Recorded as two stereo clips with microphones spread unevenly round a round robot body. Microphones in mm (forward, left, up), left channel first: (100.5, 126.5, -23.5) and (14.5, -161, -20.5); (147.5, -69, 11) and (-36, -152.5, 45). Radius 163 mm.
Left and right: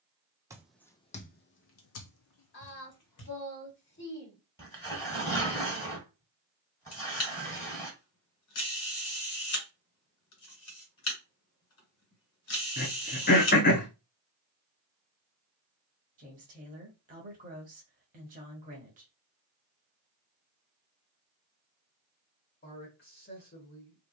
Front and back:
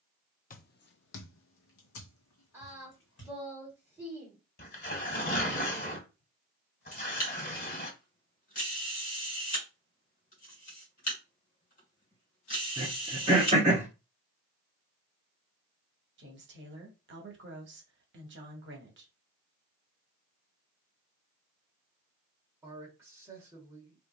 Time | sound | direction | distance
0.5 | footsteps | 30° right | 0.6 m
2.5 | singing | 115° left | 1.7 m
4.6 | tearing paper | 10° right | 1.5 m
6.9 | a camera shutter | 70° left | 2 m
12.8 | throat clearing | 135° left | 0.7 m
16.2 | a woman speaking | 165° right | 1.1 m
22.6 | a man speaking | 120° left | 1.0 m